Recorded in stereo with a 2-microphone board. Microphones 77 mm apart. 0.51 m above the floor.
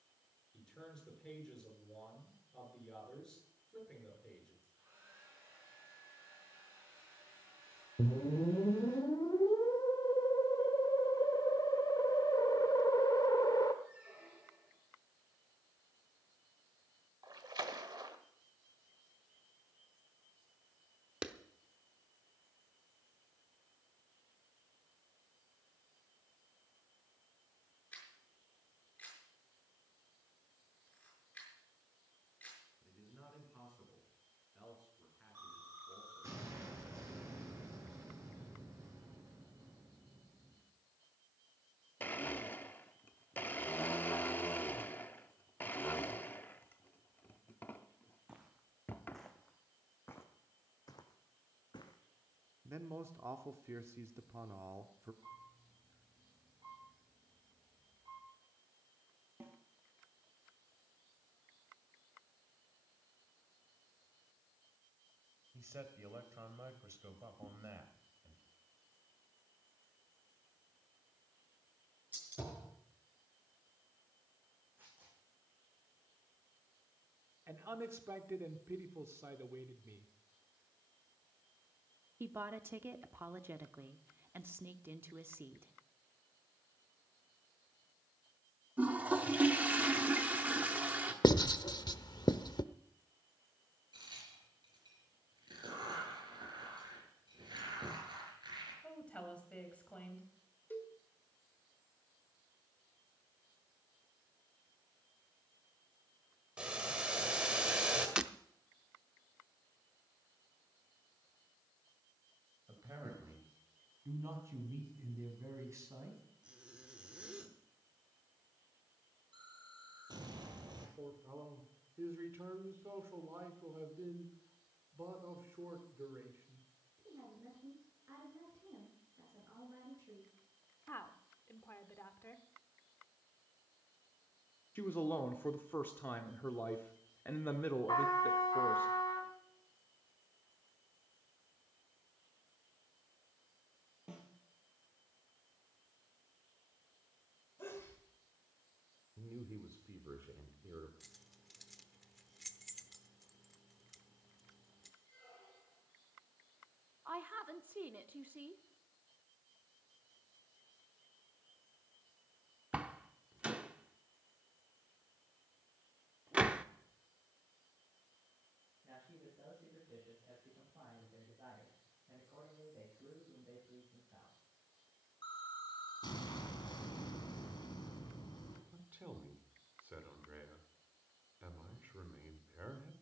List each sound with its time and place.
0.5 s a man speaking: 5° left (ahead or behind), 8.5 m
4.6 s a hair dryer: 30° right (ahead or behind), 7 m
8.0 s a whoosh: 60° left (ahead or behind), 1.2 m
13.8 s a squeak: 20° right (ahead or behind), 2.5 m
17.2 s a splash: 60° right (ahead or behind), 1.1 m
21.2 s a clap: 10° right (ahead or behind), 0.9 m
27.9 s a camera shutter: 15° left (ahead or behind), 6.5 m
32.8 s a man speaking: 5° right (ahead or behind), 6.5 m
35.4 s an explosion: 40° right (ahead or behind), 5 m
42.0 s a blender: 25° left (ahead or behind), 0.6 m
48.3 s footsteps: 10° right (ahead or behind), 2 m; by 52.0 s 75° left (ahead or behind), 2 m
52.6 s a man speaking: 35° right (ahead or behind), 0.8 m
55.2 s a camera shutter: 75° right (ahead or behind), 6 m
59.4 s a snare drum: 30° right (ahead or behind), 2.0 m
65.5 s a man speaking: 40° right (ahead or behind), 1.9 m
67.4 s a whoosh: 65° left (ahead or behind), 4 m
72.1 s a gunshot: 25° right (ahead or behind), 5 m
74.8 s tearing paper: 25° right (ahead or behind), 5.5 m
77.5 s a man speaking: 35° right (ahead or behind), 1.0 m
82.2 s a woman speaking: 30° right (ahead or behind), 0.7 m
88.8 s a toilet flushing: 20° right (ahead or behind), 1.4 m
91.2 s writing: 65° left (ahead or behind), 0.5 m
93.9 s a crack: 70° right (ahead or behind), 5 m
98.8 s a woman speaking: 15° left (ahead or behind), 3.5 m
100.7 s a cowbell: 25° left (ahead or behind), 2 m
106.6 s boiling: 15° right (ahead or behind), 2 m
108.2 s breaking glass: 10° right (ahead or behind), 0.6 m
112.7 s a man speaking: 45° right (ahead or behind), 3.5 m
114.0 s a man speaking: 40° right (ahead or behind), 3.5 m
116.4 s a zipper: 15° right (ahead or behind), 1.5 m
119.3 s an explosion: 65° right (ahead or behind), 2.5 m
121.0 s a man speaking: 35° right (ahead or behind), 2 m
127.0 s a woman speaking: 35° right (ahead or behind), 8.5 m
130.9 s a woman speaking: 35° left (ahead or behind), 1.1 m
134.8 s a man speaking: 30° left (ahead or behind), 0.9 m
137.9 s a trumpet: 60° left (ahead or behind), 2.0 m
144.1 s a snare drum: 10° right (ahead or behind), 3.5 m
147.6 s a sneeze: 35° left (ahead or behind), 2 m
149.2 s a man speaking: 40° right (ahead or behind), 1.2 m
151.0 s keys jangling: centre (ahead or behind), 0.9 m
155.0 s a squeak: 10° left (ahead or behind), 6 m
157.1 s a woman speaking: 20° right (ahead or behind), 0.7 m
162.7 s a door slam: 15° right (ahead or behind), 0.5 m
168.8 s a man speaking: 35° right (ahead or behind), 9.5 m
175.2 s an explosion: 75° left (ahead or behind), 2.0 m
178.7 s a man speaking: 25° right (ahead or behind), 1.6 m